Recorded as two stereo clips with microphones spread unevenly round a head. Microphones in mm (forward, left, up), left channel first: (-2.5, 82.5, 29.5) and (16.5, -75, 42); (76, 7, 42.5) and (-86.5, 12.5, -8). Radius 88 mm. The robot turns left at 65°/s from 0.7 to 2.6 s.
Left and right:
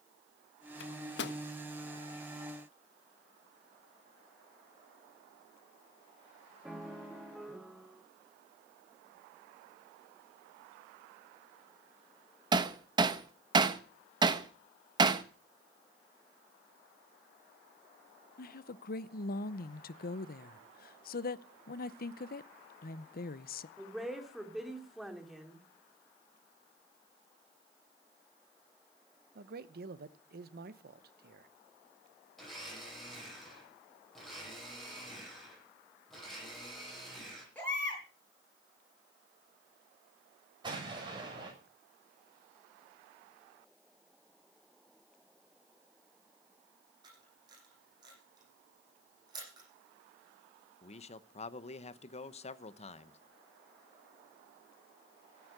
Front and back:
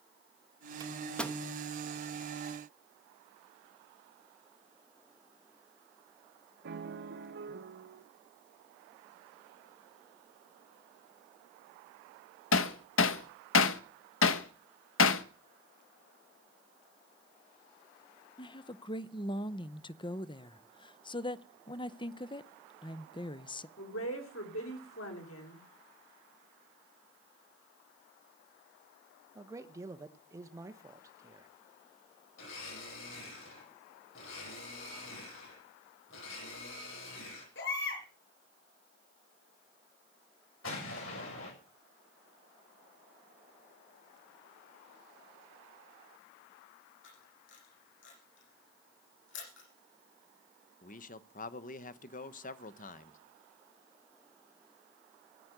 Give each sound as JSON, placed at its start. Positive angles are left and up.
{"t": 0.8, "sound": "a microwave", "azimuth_deg": 110, "distance_m": 1.3}
{"t": 6.6, "sound": "a piano", "azimuth_deg": -170, "distance_m": 1.4}
{"t": 12.5, "sound": "hammering", "azimuth_deg": -15, "distance_m": 1.1}
{"t": 18.4, "sound": "a woman speaking", "azimuth_deg": 65, "distance_m": 0.7}
{"t": 23.8, "sound": "a woman speaking", "azimuth_deg": 5, "distance_m": 3.5}
{"t": 29.4, "sound": "a man speaking", "azimuth_deg": -115, "distance_m": 1.1}
{"t": 32.4, "sound": "a blender", "azimuth_deg": 5, "distance_m": 10.0}
{"t": 37.5, "sound": "a baby crying", "azimuth_deg": 15, "distance_m": 9.0}
{"t": 40.6, "sound": "an explosion", "azimuth_deg": -20, "distance_m": 7.0}
{"t": 47.0, "sound": "a camera shutter", "azimuth_deg": -20, "distance_m": 8.5}
{"t": 50.8, "sound": "a man speaking", "azimuth_deg": 45, "distance_m": 1.0}